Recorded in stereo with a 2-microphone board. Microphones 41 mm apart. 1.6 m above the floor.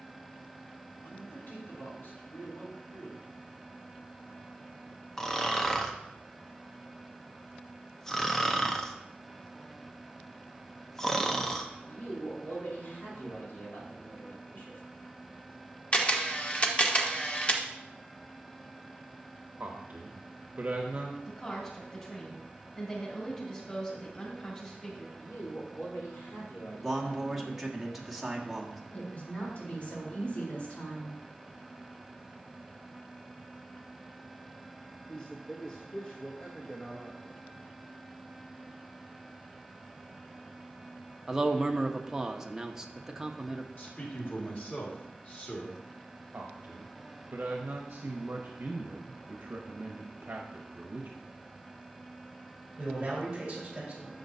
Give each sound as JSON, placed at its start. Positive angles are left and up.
{"t": 1.0, "sound": "a man speaking", "side_deg": 65, "distance_m": 3.0}
{"t": 5.2, "sound": "snoring", "side_deg": 10, "distance_m": 0.8}
{"t": 11.8, "sound": "a woman speaking", "side_deg": 50, "distance_m": 4.5}
{"t": 15.9, "sound": "a camera shutter", "side_deg": 30, "distance_m": 0.9}
{"t": 19.6, "sound": "a man speaking", "side_deg": -45, "distance_m": 1.0}
{"t": 21.2, "sound": "a woman speaking", "side_deg": 35, "distance_m": 2.5}
{"t": 25.2, "sound": "a woman speaking", "side_deg": 65, "distance_m": 4.0}
{"t": 26.8, "sound": "a man speaking", "side_deg": -5, "distance_m": 1.4}
{"t": 28.9, "sound": "a woman speaking", "side_deg": 35, "distance_m": 3.5}
{"t": 35.1, "sound": "a man speaking", "side_deg": 25, "distance_m": 0.9}
{"t": 41.3, "sound": "a man speaking", "side_deg": -10, "distance_m": 0.8}
{"t": 43.8, "sound": "a man speaking", "side_deg": 45, "distance_m": 2.0}
{"t": 46.3, "sound": "a man speaking", "side_deg": -55, "distance_m": 0.9}
{"t": 52.8, "sound": "a man speaking", "side_deg": -20, "distance_m": 3.5}